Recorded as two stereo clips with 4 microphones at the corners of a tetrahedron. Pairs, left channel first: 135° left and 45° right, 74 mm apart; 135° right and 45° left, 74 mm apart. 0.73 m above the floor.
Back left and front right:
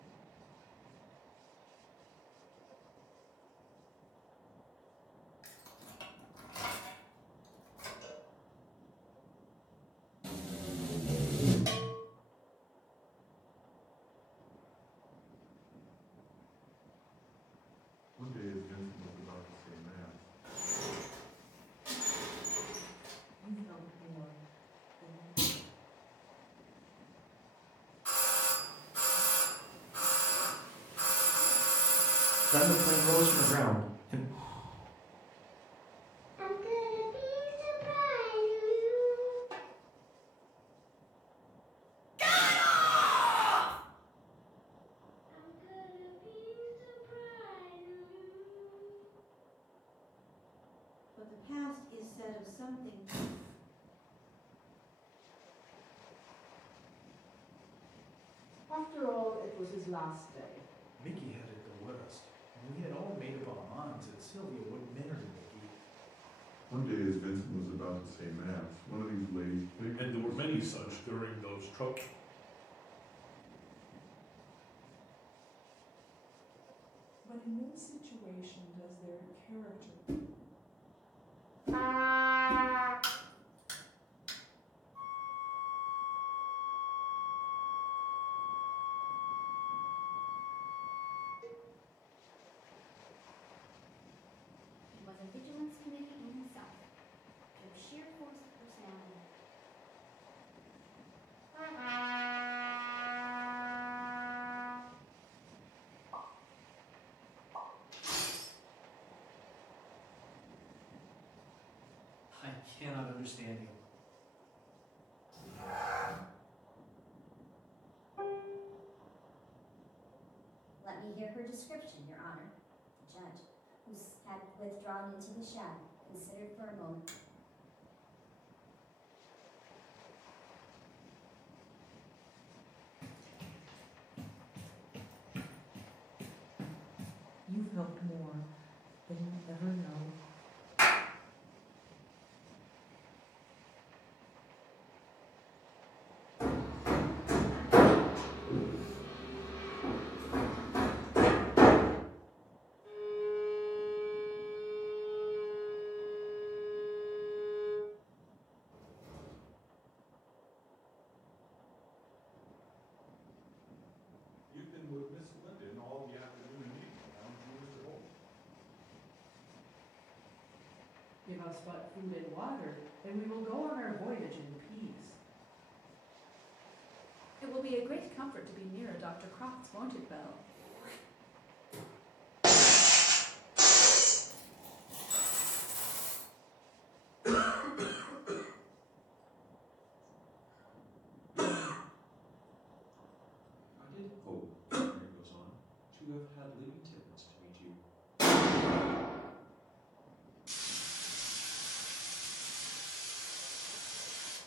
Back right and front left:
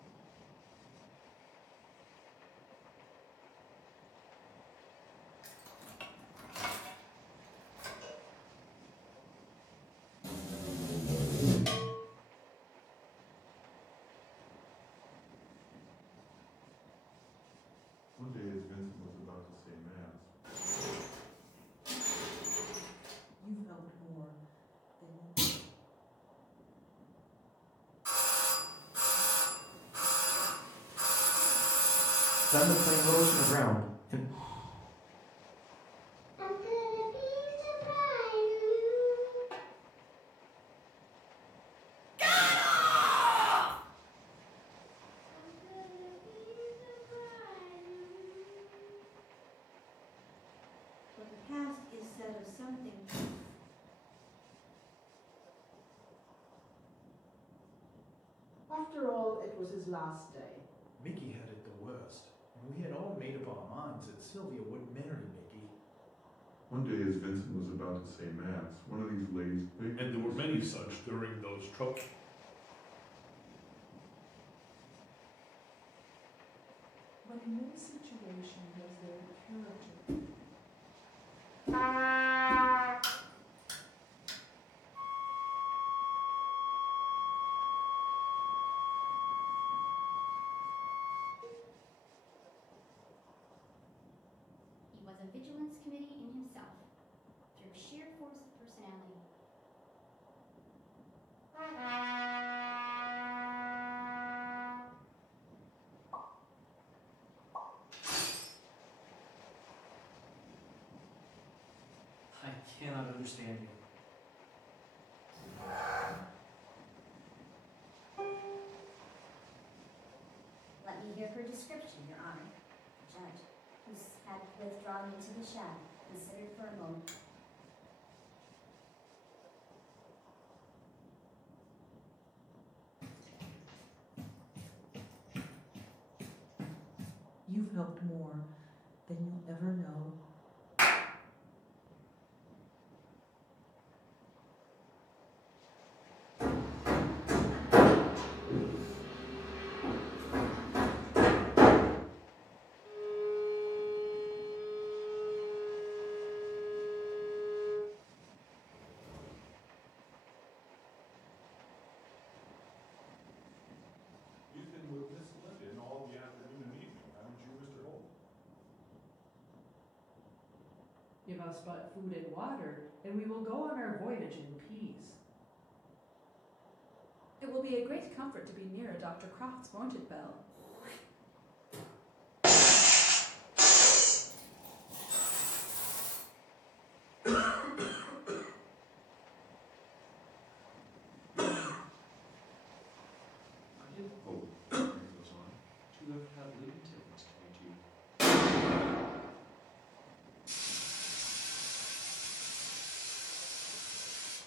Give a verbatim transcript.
What day is Vincent was about to say mass? He's not before. Then the plane rose from the ground. And I'm gonna be surprised. Get off! I'm gonna be surprised. But the past is said of something. After all, it was his last day. Mickey had it the worst. And we had all made up our minds that Sylvia would marry Mickey. One day as Vincent was about to say mass, one of these ladies picked... And there were many such during those troubles. But in no situation was there a character. A vigilance committee in himself, through sheer force of personality. I cannot understand you. Let me hear her description, Your Honor. The judge, who had withdrawn into the shadow, considered for a moment. You've helped more than you'll ever know. With Miss Linda all the afternoon and evening, haven't you, Mister Holt? Give us but food and water, and we will go on our voyage in peace. It will be a great comfort to be near Doctor Croft's, won't it, Belle?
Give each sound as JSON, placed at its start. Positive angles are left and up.
{"t": 5.4, "sound": "keys jangling", "azimuth_deg": 180, "distance_m": 0.6}
{"t": 8.0, "sound": "a cowbell", "azimuth_deg": 165, "distance_m": 1.2}
{"t": 10.2, "sound": "tape being pulled", "azimuth_deg": -150, "distance_m": 0.7}
{"t": 11.7, "sound": "a bell", "azimuth_deg": -50, "distance_m": 0.7}
{"t": 18.2, "sound": "a man speaking", "azimuth_deg": -170, "distance_m": 1.4}
{"t": 20.4, "sound": "dishes clattering", "azimuth_deg": 20, "distance_m": 1.4}
{"t": 23.4, "sound": "a woman speaking", "azimuth_deg": -120, "distance_m": 1.0}
{"t": 25.4, "sound": "a clunk", "azimuth_deg": 135, "distance_m": 1.6}
{"t": 28.1, "sound": "a doorbell", "azimuth_deg": 80, "distance_m": 1.1}
{"t": 32.5, "sound": "a man speaking", "azimuth_deg": -115, "distance_m": 0.6}
{"t": 34.3, "sound": "breathing", "azimuth_deg": -20, "distance_m": 0.7}
{"t": 36.4, "sound": "singing", "azimuth_deg": -115, "distance_m": 0.5}
{"t": 39.5, "sound": "a snare drum", "azimuth_deg": -65, "distance_m": 0.9}
{"t": 42.2, "sound": "a shout", "azimuth_deg": 90, "distance_m": 0.6}
{"t": 45.3, "sound": "singing", "azimuth_deg": 25, "distance_m": 1.6}
{"t": 51.2, "sound": "a woman speaking", "azimuth_deg": 130, "distance_m": 1.8}
{"t": 53.1, "sound": "a camera shutter", "azimuth_deg": -85, "distance_m": 0.6}
{"t": 58.7, "sound": "a woman speaking", "azimuth_deg": 175, "distance_m": 1.4}
{"t": 61.0, "sound": "a man speaking", "azimuth_deg": -115, "distance_m": 0.7}
{"t": 66.7, "sound": "a man speaking", "azimuth_deg": 170, "distance_m": 1.3}
{"t": 70.0, "sound": "a man speaking", "azimuth_deg": 165, "distance_m": 0.7}
{"t": 72.0, "sound": "a finger snap", "azimuth_deg": -95, "distance_m": 0.7}
{"t": 77.2, "sound": "a woman speaking", "azimuth_deg": 170, "distance_m": 0.7}
{"t": 80.1, "sound": "a whoosh", "azimuth_deg": -5, "distance_m": 0.8}
{"t": 81.7, "sound": "a trumpet", "azimuth_deg": -75, "distance_m": 0.9}
{"t": 83.0, "sound": "a crack", "azimuth_deg": 60, "distance_m": 1.2}
{"t": 85.0, "sound": "a flute", "azimuth_deg": -5, "distance_m": 1.1}
{"t": 91.4, "sound": "a cowbell", "azimuth_deg": -10, "distance_m": 0.9}
{"t": 94.9, "sound": "a woman speaking", "azimuth_deg": 115, "distance_m": 1.0}
{"t": 101.5, "sound": "a trumpet", "azimuth_deg": -10, "distance_m": 1.4}
{"t": 106.1, "sound": "a pop", "azimuth_deg": -80, "distance_m": 0.9}
{"t": 107.9, "sound": "a dropped coin", "azimuth_deg": 165, "distance_m": 0.9}
{"t": 112.3, "sound": "a man speaking", "azimuth_deg": 20, "distance_m": 1.1}
{"t": 115.3, "sound": "a cat meowing", "azimuth_deg": 50, "distance_m": 1.0}
{"t": 118.2, "sound": "a piano", "azimuth_deg": 150, "distance_m": 1.0}
{"t": 120.8, "sound": "a woman speaking", "azimuth_deg": 120, "distance_m": 1.4}
{"t": 127.1, "sound": "a finger snap", "azimuth_deg": 165, "distance_m": 0.7}
{"t": 133.0, "sound": "running footsteps", "azimuth_deg": -135, "distance_m": 1.4}
{"t": 137.5, "sound": "a woman speaking", "azimuth_deg": 170, "distance_m": 0.6}
{"t": 140.8, "sound": "a clap", "azimuth_deg": 170, "distance_m": 0.7}
{"t": 146.4, "sound": "hammering", "azimuth_deg": 90, "distance_m": 0.9}
{"t": 152.8, "sound": "a violin", "azimuth_deg": -145, "distance_m": 0.8}
{"t": 158.7, "sound": "a cupboard door", "azimuth_deg": -60, "distance_m": 1.4}
{"t": 164.5, "sound": "a man speaking", "azimuth_deg": -45, "distance_m": 1.2}
{"t": 171.3, "sound": "a woman speaking", "azimuth_deg": -30, "distance_m": 0.6}
{"t": 177.4, "sound": "a woman speaking", "azimuth_deg": 85, "distance_m": 0.6}
{"t": 180.5, "sound": "throat clearing", "azimuth_deg": -70, "distance_m": 1.1}
{"t": 182.4, "sound": "breaking glass", "azimuth_deg": -20, "distance_m": 0.6}
{"t": 184.3, "sound": "a dropped coin", "azimuth_deg": -135, "distance_m": 1.0}
{"t": 187.2, "sound": "a cough", "azimuth_deg": 170, "distance_m": 1.1}
{"t": 193.8, "sound": "a man speaking", "azimuth_deg": -35, "distance_m": 0.9}
{"t": 198.2, "sound": "an explosion", "azimuth_deg": 135, "distance_m": 0.9}
{"t": 200.5, "sound": "frying", "azimuth_deg": 40, "distance_m": 1.8}